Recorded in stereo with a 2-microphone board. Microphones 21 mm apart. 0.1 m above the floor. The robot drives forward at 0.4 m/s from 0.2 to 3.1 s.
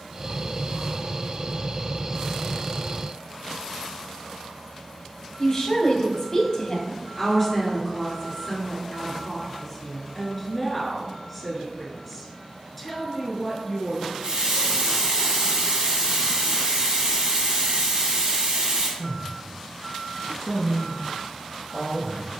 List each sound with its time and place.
5.4 s a woman speaking: 35° left (ahead or behind), 1.3 m
7.2 s a woman speaking: 15° left (ahead or behind), 1.5 m
10.2 s a woman speaking: 10° left (ahead or behind), 1.2 m
14.2 s a running tap: 35° right (ahead or behind), 2.0 m
19.0 s a man speaking: 10° right (ahead or behind), 1.1 m